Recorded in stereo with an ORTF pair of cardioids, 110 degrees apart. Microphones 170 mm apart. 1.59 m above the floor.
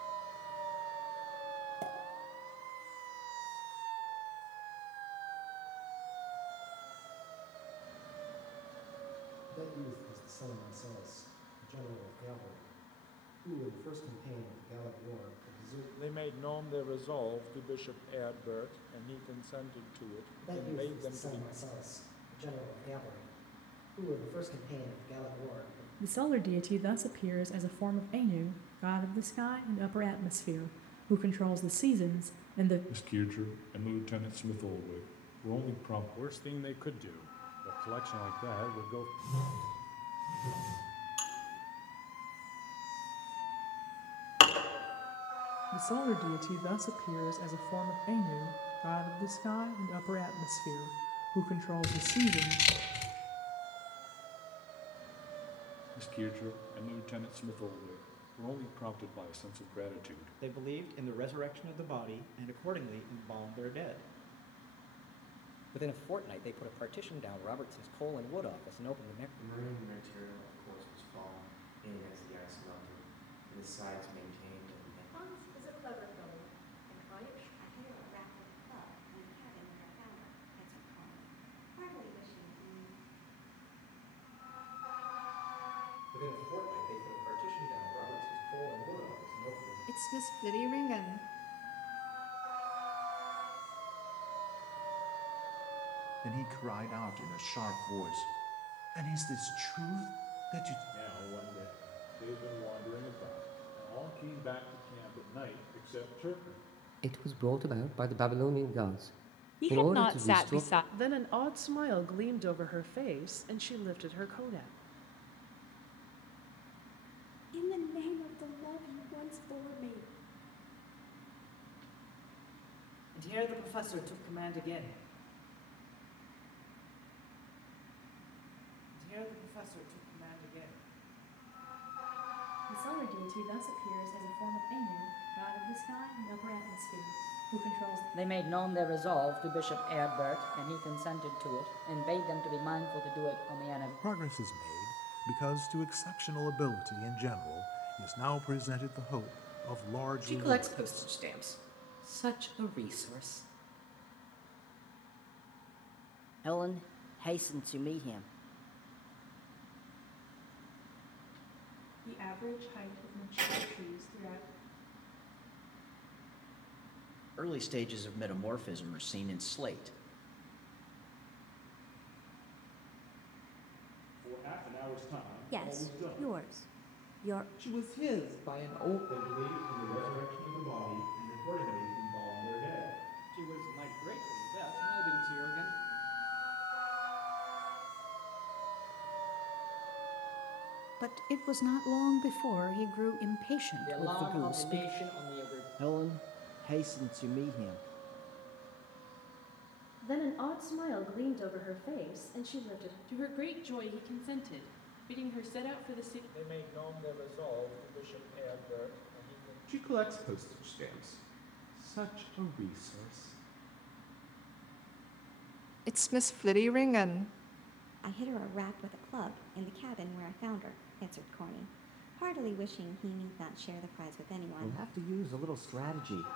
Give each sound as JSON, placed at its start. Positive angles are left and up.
{"t": 1.8, "sound": "a pop", "azimuth_deg": -45, "distance_m": 2.5}
{"t": 9.5, "sound": "a man speaking", "azimuth_deg": -20, "distance_m": 5.5}
{"t": 16.0, "sound": "a man speaking", "azimuth_deg": 30, "distance_m": 0.9}
{"t": 20.4, "sound": "a man speaking", "azimuth_deg": 0, "distance_m": 5.5}
{"t": 26.0, "sound": "a woman speaking", "azimuth_deg": -60, "distance_m": 1.1}
{"t": 32.9, "sound": "a man speaking", "azimuth_deg": 55, "distance_m": 2.0}
{"t": 36.2, "sound": "a man speaking", "azimuth_deg": 20, "distance_m": 1.1}
{"t": 39.2, "sound": "a whoosh", "azimuth_deg": 5, "distance_m": 5.5}
{"t": 41.2, "sound": "dishes clattering", "azimuth_deg": 40, "distance_m": 3.5}
{"t": 45.7, "sound": "a woman speaking", "azimuth_deg": 20, "distance_m": 1.6}
{"t": 51.8, "sound": "scissors", "azimuth_deg": 55, "distance_m": 3.5}
{"t": 56.0, "sound": "a man speaking", "azimuth_deg": 5, "distance_m": 2.5}
{"t": 60.4, "sound": "a man speaking", "azimuth_deg": -50, "distance_m": 1.9}
{"t": 65.7, "sound": "a man speaking", "azimuth_deg": 40, "distance_m": 1.0}
{"t": 69.4, "sound": "a man speaking", "azimuth_deg": -40, "distance_m": 8.0}
{"t": 75.1, "sound": "a woman speaking", "azimuth_deg": 0, "distance_m": 8.5}
{"t": 77.6, "sound": "a woman speaking", "azimuth_deg": -70, "distance_m": 8.5}
{"t": 86.1, "sound": "a man speaking", "azimuth_deg": -65, "distance_m": 9.0}
{"t": 89.9, "sound": "a woman speaking", "azimuth_deg": 50, "distance_m": 2.0}
{"t": 96.2, "sound": "a man speaking", "azimuth_deg": -5, "distance_m": 2.0}
{"t": 100.9, "sound": "a man speaking", "azimuth_deg": 15, "distance_m": 3.5}
{"t": 107.0, "sound": "a man speaking", "azimuth_deg": -25, "distance_m": 0.9}
{"t": 109.6, "sound": "a woman speaking", "azimuth_deg": 40, "distance_m": 0.6}
{"t": 110.9, "sound": "a woman speaking", "azimuth_deg": -65, "distance_m": 1.1}
{"t": 117.5, "sound": "a woman speaking", "azimuth_deg": 40, "distance_m": 4.0}
{"t": 123.2, "sound": "a man speaking", "azimuth_deg": 30, "distance_m": 6.0}
{"t": 128.9, "sound": "a man speaking", "azimuth_deg": -30, "distance_m": 4.5}
{"t": 132.7, "sound": "a woman speaking", "azimuth_deg": -70, "distance_m": 4.0}
{"t": 138.1, "sound": "a man speaking", "azimuth_deg": 0, "distance_m": 1.3}
{"t": 144.0, "sound": "a man speaking", "azimuth_deg": 15, "distance_m": 0.6}
{"t": 150.3, "sound": "a man speaking", "azimuth_deg": -60, "distance_m": 2.0}
{"t": 156.4, "sound": "a man speaking", "azimuth_deg": 10, "distance_m": 0.5}
{"t": 162.1, "sound": "a woman speaking", "azimuth_deg": 15, "distance_m": 4.5}
{"t": 163.4, "sound": "writing", "azimuth_deg": -50, "distance_m": 1.8}
{"t": 167.4, "sound": "a man speaking", "azimuth_deg": 5, "distance_m": 1.7}
{"t": 174.1, "sound": "a man speaking", "azimuth_deg": -45, "distance_m": 3.5}
{"t": 175.5, "sound": "a woman speaking", "azimuth_deg": -15, "distance_m": 0.9}
{"t": 177.6, "sound": "a woman speaking", "azimuth_deg": 40, "distance_m": 1.5}
{"t": 179.1, "sound": "a man speaking", "azimuth_deg": -50, "distance_m": 8.5}
{"t": 183.3, "sound": "a man speaking", "azimuth_deg": -60, "distance_m": 3.5}
{"t": 184.7, "sound": "a flute", "azimuth_deg": 25, "distance_m": 1.2}
{"t": 191.0, "sound": "a woman speaking", "azimuth_deg": 60, "distance_m": 0.8}
{"t": 193.8, "sound": "a man speaking", "azimuth_deg": 15, "distance_m": 8.0}
{"t": 195.8, "sound": "a man speaking", "azimuth_deg": -60, "distance_m": 0.5}
{"t": 200.0, "sound": "a woman speaking", "azimuth_deg": 25, "distance_m": 2.5}
{"t": 203.1, "sound": "a woman speaking", "azimuth_deg": 30, "distance_m": 5.0}
{"t": 206.3, "sound": "a man speaking", "azimuth_deg": 40, "distance_m": 6.5}
{"t": 209.7, "sound": "a man speaking", "azimuth_deg": -70, "distance_m": 1.6}
{"t": 215.9, "sound": "a woman speaking", "azimuth_deg": 0, "distance_m": 0.6}
{"t": 218.0, "sound": "a woman speaking", "azimuth_deg": -35, "distance_m": 1.5}
{"t": 224.6, "sound": "a man speaking", "azimuth_deg": -30, "distance_m": 1.0}